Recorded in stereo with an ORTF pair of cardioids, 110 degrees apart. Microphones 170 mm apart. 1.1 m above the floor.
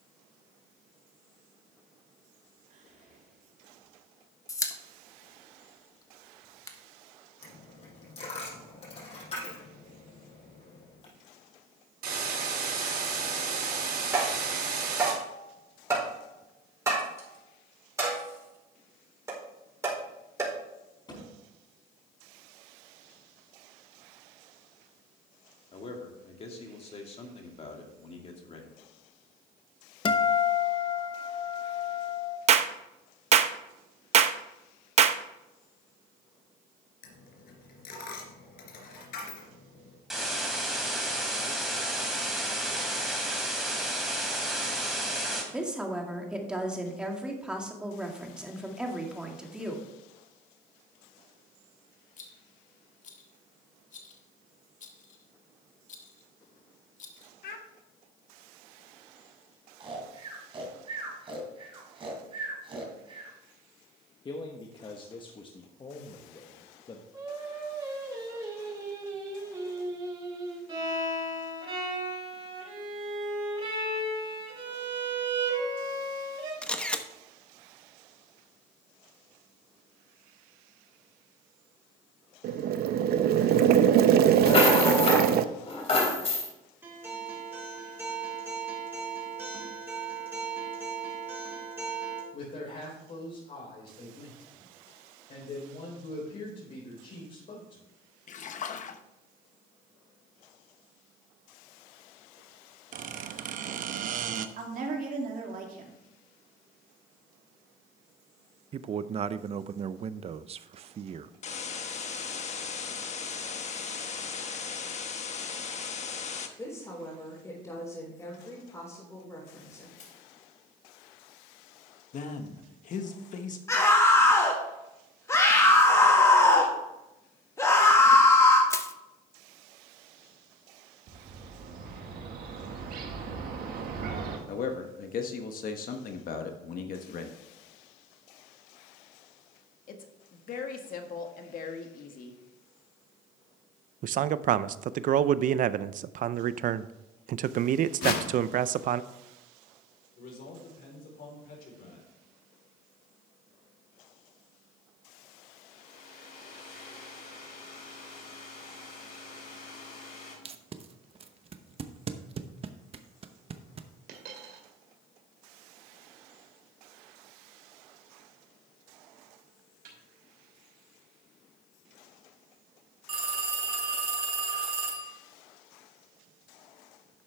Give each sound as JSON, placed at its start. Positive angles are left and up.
{"t": 2.7, "sound": "whispering", "azimuth_deg": -50, "distance_m": 2.5}
{"t": 4.5, "sound": "a pop", "azimuth_deg": 20, "distance_m": 1.2}
{"t": 7.4, "sound": "a dropped coin", "azimuth_deg": 40, "distance_m": 4.5}
{"t": 12.0, "sound": "a hiss", "azimuth_deg": -60, "distance_m": 4.5}
{"t": 14.1, "sound": "tapping", "azimuth_deg": -15, "distance_m": 4.5}
{"t": 21.1, "sound": "a thud", "azimuth_deg": 25, "distance_m": 4.5}
{"t": 25.7, "sound": "a man speaking", "azimuth_deg": 35, "distance_m": 2.5}
{"t": 30.1, "sound": "a guitar", "azimuth_deg": 30, "distance_m": 0.9}
{"t": 32.5, "sound": "a clap", "azimuth_deg": -40, "distance_m": 0.8}
{"t": 37.0, "sound": "a dropped coin", "azimuth_deg": 70, "distance_m": 3.0}
{"t": 40.1, "sound": "a hiss", "azimuth_deg": -5, "distance_m": 3.0}
{"t": 45.5, "sound": "a woman speaking", "azimuth_deg": -5, "distance_m": 2.0}
{"t": 52.2, "sound": "a rattle", "azimuth_deg": 50, "distance_m": 1.4}
{"t": 57.4, "sound": "a child speaking", "azimuth_deg": 65, "distance_m": 1.6}
{"t": 59.8, "sound": "snoring", "azimuth_deg": -30, "distance_m": 3.0}
{"t": 64.2, "sound": "a man speaking", "azimuth_deg": 30, "distance_m": 1.1}
{"t": 67.1, "sound": "singing", "azimuth_deg": -20, "distance_m": 3.0}
{"t": 70.7, "sound": "a violin", "azimuth_deg": -30, "distance_m": 5.5}
{"t": 76.6, "sound": "a camera shutter", "azimuth_deg": 5, "distance_m": 0.9}
{"t": 82.4, "sound": "boiling", "azimuth_deg": -70, "distance_m": 0.6}
{"t": 84.5, "sound": "a rattle", "azimuth_deg": 35, "distance_m": 3.5}
{"t": 86.8, "sound": "a guitar", "azimuth_deg": -15, "distance_m": 4.0}
{"t": 92.3, "sound": "a man speaking", "azimuth_deg": 50, "distance_m": 3.5}
{"t": 98.3, "sound": "a splash", "azimuth_deg": 50, "distance_m": 0.8}
{"t": 102.9, "sound": "a squeak", "azimuth_deg": -55, "distance_m": 0.8}
{"t": 104.6, "sound": "a woman speaking", "azimuth_deg": -55, "distance_m": 2.5}
{"t": 108.7, "sound": "a man speaking", "azimuth_deg": -40, "distance_m": 0.5}
{"t": 111.4, "sound": "a hiss", "azimuth_deg": 40, "distance_m": 1.1}
{"t": 116.6, "sound": "a woman speaking", "azimuth_deg": 20, "distance_m": 4.0}
{"t": 120.0, "sound": "crushing", "azimuth_deg": 45, "distance_m": 3.0}
{"t": 122.1, "sound": "a man speaking", "azimuth_deg": 50, "distance_m": 1.4}
{"t": 123.7, "sound": "a scream", "azimuth_deg": 15, "distance_m": 1.8}
{"t": 128.7, "sound": "crushing", "azimuth_deg": 15, "distance_m": 0.7}
{"t": 131.1, "sound": "a bird", "azimuth_deg": -65, "distance_m": 1.7}
{"t": 134.5, "sound": "a man speaking", "azimuth_deg": 55, "distance_m": 1.1}
{"t": 139.9, "sound": "a woman speaking", "azimuth_deg": 55, "distance_m": 1.6}
{"t": 144.0, "sound": "a man speaking", "azimuth_deg": -55, "distance_m": 0.5}
{"t": 148.0, "sound": "a whoosh", "azimuth_deg": 70, "distance_m": 1.2}
{"t": 150.2, "sound": "a man speaking", "azimuth_deg": 60, "distance_m": 4.0}
{"t": 155.7, "sound": "a hair dryer", "azimuth_deg": 65, "distance_m": 5.5}
{"t": 160.4, "sound": "tape being pulled", "azimuth_deg": -35, "distance_m": 0.9}
{"t": 164.1, "sound": "a dropped coin", "azimuth_deg": -65, "distance_m": 2.0}
{"t": 169.8, "sound": "a snare drum", "azimuth_deg": -60, "distance_m": 5.0}
{"t": 173.1, "sound": "a phone ringing", "azimuth_deg": -35, "distance_m": 4.5}